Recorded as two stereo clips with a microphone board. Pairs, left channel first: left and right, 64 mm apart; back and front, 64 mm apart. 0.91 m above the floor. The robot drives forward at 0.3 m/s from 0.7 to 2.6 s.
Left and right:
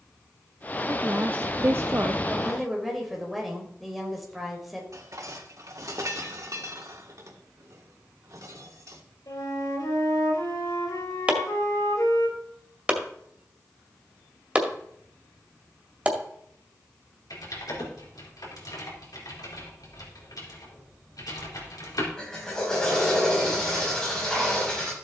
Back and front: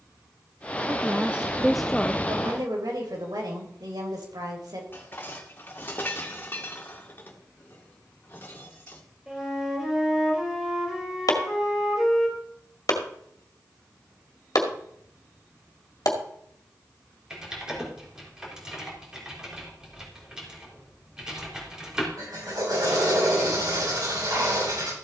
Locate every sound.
0.9 s a woman speaking: 50° right, 0.6 m; by 2.2 s 110° right, 0.5 m
2.3 s a woman speaking: 5° right, 3.5 m
4.9 s dishes clattering: 120° right, 1.8 m
9.3 s a flute: 80° left, 4 m
11.3 s chopping: 160° right, 2 m
17.3 s typing on a keyboard: 80° left, 4 m
22.2 s a drill: 10° left, 6.5 m